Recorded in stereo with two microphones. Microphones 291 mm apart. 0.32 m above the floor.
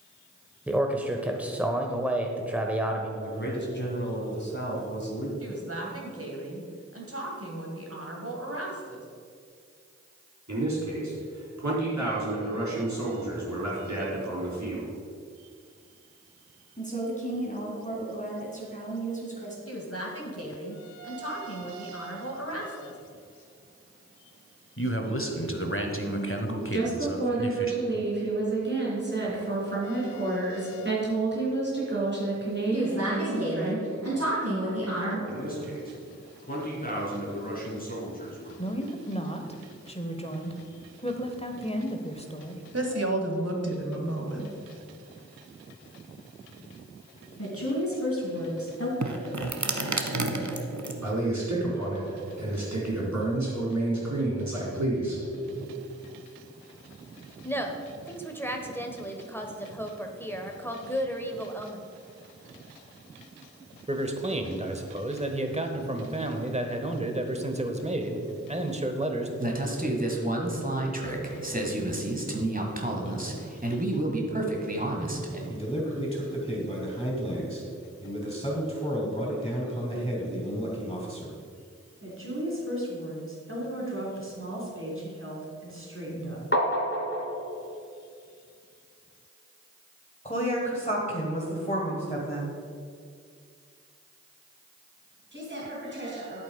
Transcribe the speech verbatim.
The orchestra kept sawing away at the Trabeatomy. The greatest general of the South was Lincoln. He was laughing gaily and talking with the Honorable Erastus. In this case, twenty thousand Prussian soldiers were left dead upon the field. And so the king and all the court were glad that Sir Palamedes was christened. He was laughing gaily and talking with the Honorable Erastus. You have listened to the ranting mechanical cadence Just before of they were to leave, he was again sent for from headquarters and told he was to go to the Canadian. He was laughing gaily and talking with the Honorable. In this case, twenty thousand Prussian soldiers were. No, you did not, she rejoined. You have left out the end of your story. Bessie Alden looked at him a moment. At Julia's first words, I lay a stick upon it, and the stick either burns or remains green as I please. No, things which are accidentally the causes of hope or fear are called good or evil omen. Rivers claimed, I suppose, that he had gotten it from a family that had owned it ever since it was made, and showed letters. Let us do this one sly trick, says Ulysses to Neoptolemus, and we will be perfectly honest. He deliberately took the pig by the hind legs, and with a sudden twirl brought it down upon the head of the unlucky officer. At Julia's first words, Eleanor dropped the small spade she held and straightened up. Kolya Kosatkin was the foremost of them. She sent for Patricia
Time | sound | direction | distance
0.7 | a man speaking | 5° right (ahead or behind) | 0.9 m
3.2 | a man speaking | 40° left (ahead or behind) | 2.5 m
5.4 | a woman speaking | 50° right (ahead or behind) | 2.5 m
10.5 | a man speaking | 75° right (ahead or behind) | 4 m
16.8 | a woman speaking | 25° left (ahead or behind) | 3 m
19.7 | a woman speaking | 50° left (ahead or behind) | 2 m
24.8 | a man speaking | 45° left (ahead or behind) | 1.3 m
26.7 | a woman speaking | 40° right (ahead or behind) | 3.5 m
32.7 | a woman speaking | 60° right (ahead or behind) | 3 m
35.3 | a man speaking | 30° left (ahead or behind) | 3 m
38.6 | a woman speaking | 20° left (ahead or behind) | 1.0 m
42.7 | a woman speaking | 55° right (ahead or behind) | 1.6 m
47.4 | a woman speaking | 50° left (ahead or behind) | 3 m
49.0 | dripping | 75° right (ahead or behind) | 1.0 m
51.0 | a man speaking | 70° right (ahead or behind) | 4 m
57.4 | a woman speaking | 10° left (ahead or behind) | 1.1 m
63.9 | a man speaking | 20° right (ahead or behind) | 1.0 m
69.4 | a man speaking | 30° right (ahead or behind) | 1.8 m
75.5 | a man speaking | 15° left (ahead or behind) | 3 m
82.0 | a woman speaking | 45° right (ahead or behind) | 3 m
86.5 | tapping | 40° left (ahead or behind) | 3 m
90.2 | a woman speaking | 25° left (ahead or behind) | 1.6 m
95.3 | a woman speaking | 40° right (ahead or behind) | 3.5 m